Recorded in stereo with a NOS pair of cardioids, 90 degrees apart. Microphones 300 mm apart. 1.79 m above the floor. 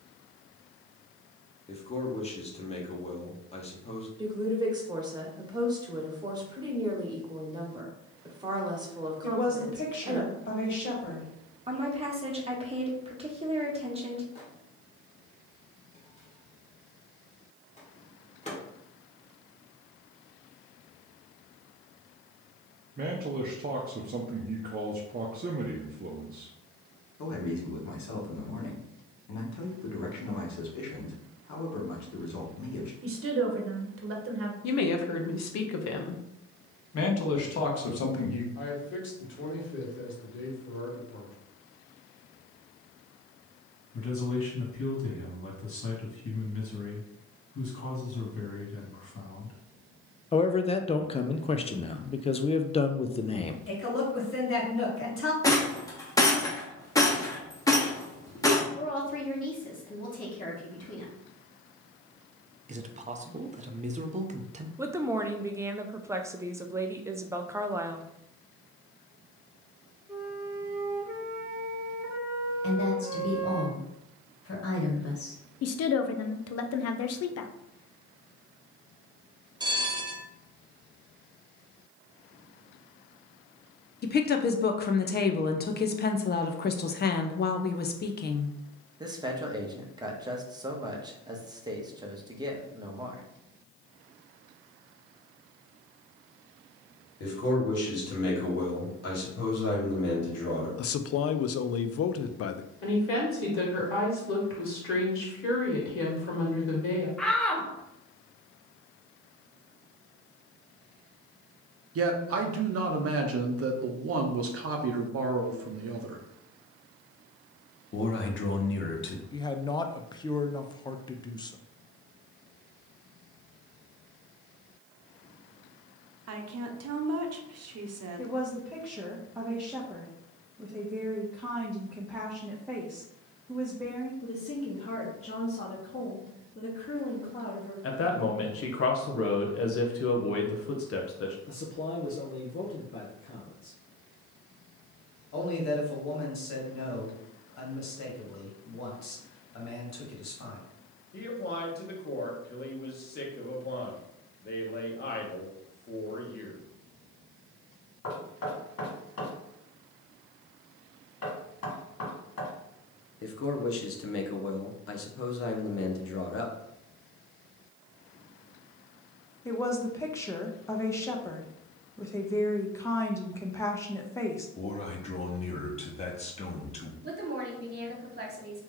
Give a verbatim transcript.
If Gore wishes to make a will, I suppose... Duke Ludovic's forza, opposed to it, a force pretty nearly equal in number, but far less full of confidence. It was a picture of a shepherd. On my passage, I paid particular attention to... Mantelish talks of something he calls proximity influence. Oh, I reason with myself in the morning, and I tell you the direction of my suspicions, however much the result may have... He stood over them to let them have... You may have heard me speak of him. Mantelish talks of something he... I have fixed the twenty-fifth as the date for our departure. Her desolation appealed to him like the sight of human misery, whose causes are varied and profound. However, that don't come in question now, because we have done with the name. Take a look within that nook and tell... We're all three your nieces, and we'll take care of you between us. Is it possible that a miserable contempt... With the morning began the perplexities of Lady Isabel Carlyle. And that's to be all for either of us. We stood over them to let them have their sleep out. He picked up his book from the table and took his pencil out of Crystal's hand while we were speaking. This federal agent got just so much as the states chose to give, no more. If Gore wishes to make a will, I suppose I am the man to draw it. A supply was only voted by the... And he fancied that her eyes looked with strange fury at him from under the veil. Ah! Yet I do not imagine that the one was copied or borrowed from the other. Or I draw nearer to... He had not a pure enough heart to do so. I can't tell much, she said. It was the picture of a shepherd with a very kind and compassionate face, who was bearing with a sinking heart John saw the cold, with a curling cloud of her... At that moment, she crossed the road as if to avoid the footsteps that... The supply was only voted by the Commons. Only that if a woman said no, unmistakably, once, a man took it as fine. He applied to the court till he was sick of applying. They lay idle for years. If Gore wishes to make a will, I suppose I am the man to draw it up. It was the picture of a shepherd with a very kind and compassionate face. Or I draw nearer to that stone to... With the morning began the perplexities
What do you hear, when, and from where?
1.7 s a man speaking: 20° left, 1.2 m
4.2 s a woman speaking: 15° right, 1.5 m
9.2 s a woman speaking: 40° left, 1.8 m
11.7 s a woman speaking: 20° right, 1.3 m
14.3 s a microwave: 25° left, 1.4 m
23.0 s a man speaking: 30° right, 0.7 m
27.2 s a man speaking: 65° left, 1.4 m
33.0 s a woman speaking: 45° right, 1.1 m
34.6 s a woman speaking: 65° left, 0.9 m
36.9 s a man speaking: 55° left, 1.1 m
38.5 s a man speaking: 40° left, 1.7 m
43.9 s a man speaking: 50° left, 2 m
50.3 s a man speaking: 20° left, 0.5 m
53.7 s a woman speaking: 45° left, 2.0 m
55.4 s a rattle: 10° left, 1.1 m
58.7 s a woman speaking: 30° left, 1.3 m
62.7 s a man speaking: 25° right, 0.6 m
64.8 s a woman speaking: 10° right, 0.5 m
70.1 s a flute: 10° right, 1.0 m
72.6 s a woman speaking: 50° left, 2.0 m
75.6 s a woman speaking: 60° left, 0.6 m
79.6 s a bell: 15° right, 0.7 m
84.0 s a woman speaking: 35° left, 0.7 m
89.0 s a man speaking: 15° right, 1.0 m
97.2 s a man speaking: 55° left, 1.8 m
100.8 s a man speaking: 50° left, 0.5 m
102.8 s a woman speaking: 45° left, 1.8 m
107.2 s a shout: 5° left, 0.6 m
112.0 s a man speaking: 50° right, 0.8 m
117.9 s a man speaking: 40° left, 0.9 m
119.3 s a man speaking: 15° left, 0.5 m
126.3 s a woman speaking: 55° right, 0.8 m
128.2 s a woman speaking: 5° right, 0.9 m
134.2 s a woman speaking: 20° left, 1.2 m
137.8 s a man speaking: 50° left, 0.8 m
141.5 s a man speaking: 45° left, 0.9 m
145.3 s a man speaking: 60° left, 1.7 m
151.1 s a man speaking: 35° left, 1.3 m
158.0 s knocking: 60° left, 1.9 m
163.2 s a man speaking: 50° left, 0.8 m
169.4 s a woman speaking: 10° left, 0.9 m
174.6 s a man speaking: 25° left, 1.2 m
177.0 s a woman speaking: 35° right, 1.6 m